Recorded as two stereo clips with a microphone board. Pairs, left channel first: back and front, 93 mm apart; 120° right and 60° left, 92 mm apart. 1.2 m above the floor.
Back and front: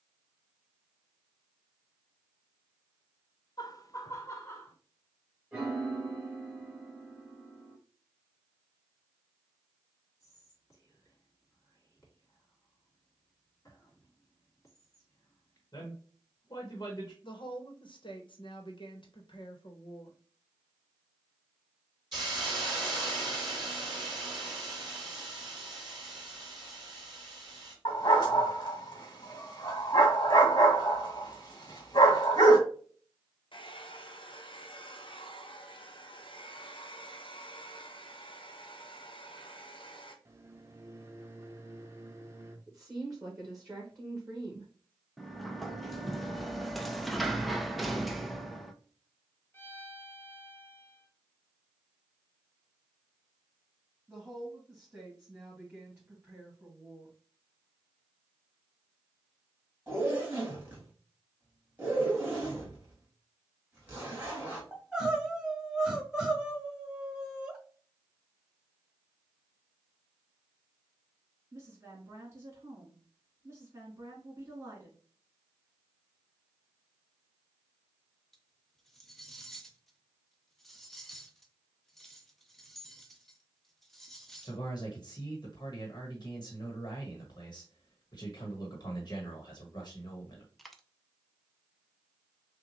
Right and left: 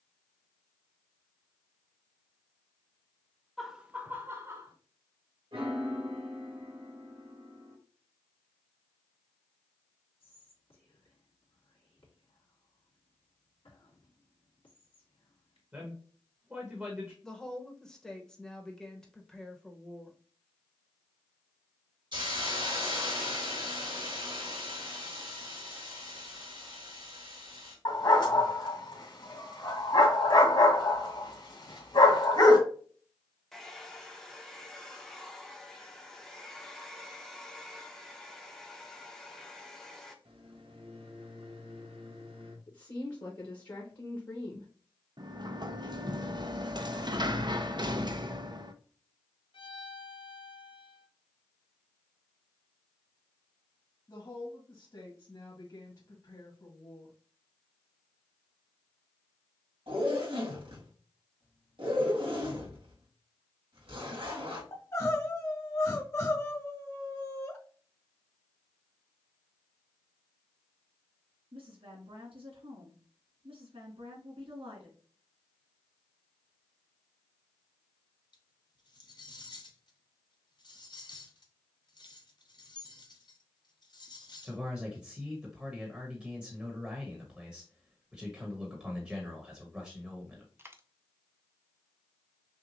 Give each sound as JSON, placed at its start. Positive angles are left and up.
{"t": 3.6, "sound": "laughter", "azimuth_deg": 150, "distance_m": 0.6}
{"t": 5.5, "sound": "a piano", "azimuth_deg": 75, "distance_m": 2.5}
{"t": 10.2, "sound": "whispering", "azimuth_deg": -125, "distance_m": 2.5}
{"t": 15.7, "sound": "a man speaking", "azimuth_deg": 130, "distance_m": 1.2}
{"t": 17.2, "sound": "a woman speaking", "azimuth_deg": 155, "distance_m": 1.1}
{"t": 22.1, "sound": "a hiss", "azimuth_deg": 90, "distance_m": 3.0}
{"t": 27.9, "sound": "a dog barking", "azimuth_deg": -145, "distance_m": 1.8}
{"t": 33.5, "sound": "a hair dryer", "azimuth_deg": 150, "distance_m": 0.9}
{"t": 40.2, "sound": "a microwave", "azimuth_deg": 60, "distance_m": 0.9}
{"t": 42.7, "sound": "a woman speaking", "azimuth_deg": -85, "distance_m": 1.2}
{"t": 45.2, "sound": "a sliding door", "azimuth_deg": 90, "distance_m": 0.5}
{"t": 49.5, "sound": "a violin", "azimuth_deg": -115, "distance_m": 0.6}
{"t": 54.1, "sound": "a woman speaking", "azimuth_deg": -80, "distance_m": 1.6}
{"t": 59.9, "sound": "a zipper", "azimuth_deg": 70, "distance_m": 2.5}
{"t": 64.7, "sound": "crying", "azimuth_deg": -80, "distance_m": 1.3}
{"t": 71.5, "sound": "a woman speaking", "azimuth_deg": 65, "distance_m": 2.5}
{"t": 78.3, "sound": "cutlery clinking", "azimuth_deg": -95, "distance_m": 0.8}
{"t": 84.4, "sound": "a man speaking", "azimuth_deg": 135, "distance_m": 1.2}
{"t": 90.6, "sound": "a dropped coin", "azimuth_deg": 95, "distance_m": 0.6}